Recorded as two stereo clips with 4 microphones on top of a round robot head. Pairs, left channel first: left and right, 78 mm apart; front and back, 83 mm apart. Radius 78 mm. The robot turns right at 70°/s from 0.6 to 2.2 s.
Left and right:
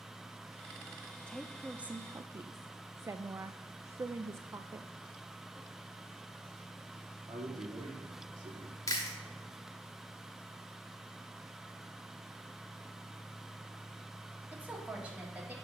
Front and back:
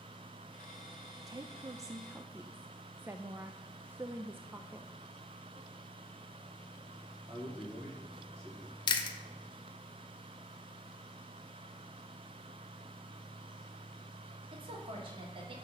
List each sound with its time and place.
1.3 s a woman speaking: 165° left, 0.5 m; by 4.9 s 130° right, 0.5 m
7.3 s a man speaking: 120° right, 3 m
8.9 s chewing: 25° left, 0.8 m
14.5 s a woman speaking: 160° right, 3 m